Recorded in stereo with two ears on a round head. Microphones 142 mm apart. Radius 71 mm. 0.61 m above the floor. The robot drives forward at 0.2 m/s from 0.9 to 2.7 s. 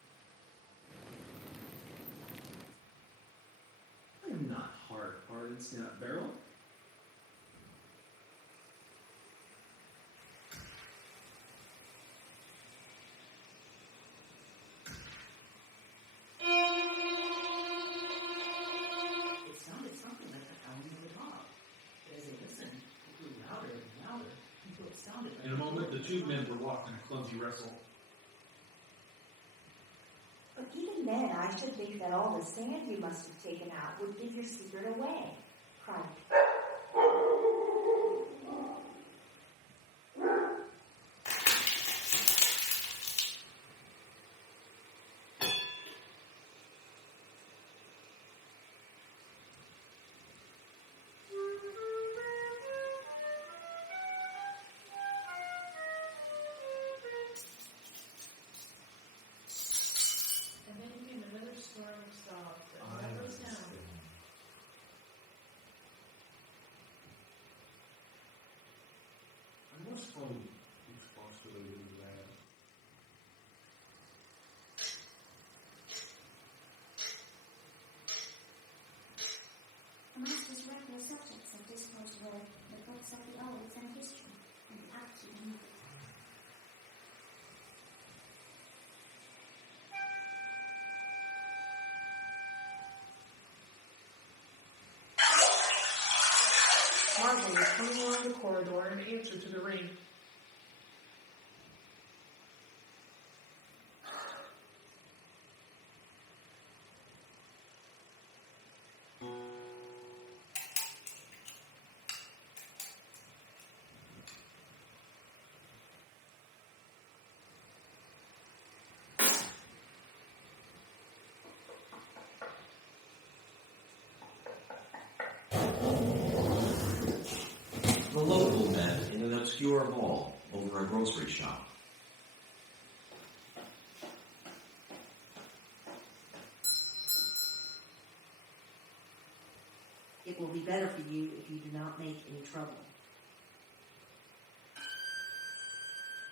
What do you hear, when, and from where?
4.2 s a man speaking: 25° right (ahead or behind), 1.4 m
10.5 s a gunshot: 25° right (ahead or behind), 1.0 m
16.4 s a violin: 90° right, 0.9 m
19.4 s a man speaking: 15° right (ahead or behind), 1.6 m
25.4 s a man speaking: 45° right (ahead or behind), 1.2 m
30.6 s a woman speaking: 35° right (ahead or behind), 1.7 m
36.3 s a dog barking: 65° right (ahead or behind), 1.4 m
41.2 s crumpling: 40° left (ahead or behind), 0.6 m
45.4 s a bell: 10° left (ahead or behind), 1.1 m
51.3 s a flute: 80° right, 1.2 m
57.4 s cutlery clinking: 5° right (ahead or behind), 1.1 m
60.7 s a woman speaking: 30° right (ahead or behind), 1.0 m
62.8 s a man speaking: 20° right (ahead or behind), 0.6 m
69.7 s a man speaking: 15° left (ahead or behind), 1.2 m
74.8 s ticking: 30° right (ahead or behind), 1.0 m
80.1 s a woman speaking: 35° left (ahead or behind), 1.0 m
85.8 s a phone buzzing: 30° right (ahead or behind), 1.6 m
89.9 s a flute: 10° left (ahead or behind), 0.7 m
95.2 s a splash: 35° left (ahead or behind), 0.7 m
97.2 s a woman speaking: 20° right (ahead or behind), 0.6 m
104.0 s breathing: 25° right (ahead or behind), 1.0 m
109.2 s a guitar: 55° left (ahead or behind), 0.6 m
110.5 s a camera shutter: 45° left (ahead or behind), 0.6 m
112.6 s a camera shutter: 40° left (ahead or behind), 1.0 m
119.2 s a clap: 10° right (ahead or behind), 1.0 m
121.4 s knocking: 15° left (ahead or behind), 0.5 m
125.5 s a zipper: centre (ahead or behind), 1.9 m
128.1 s a man speaking: 35° right (ahead or behind), 1.0 m
133.1 s footsteps: 30° left (ahead or behind), 0.9 m; by 136.5 s 55° right (ahead or behind), 1.5 m
136.6 s a doorbell: 40° right (ahead or behind), 2.0 m
140.2 s a woman speaking: 10° right (ahead or behind), 1.7 m
144.8 s a violin: 20° right (ahead or behind), 1.8 m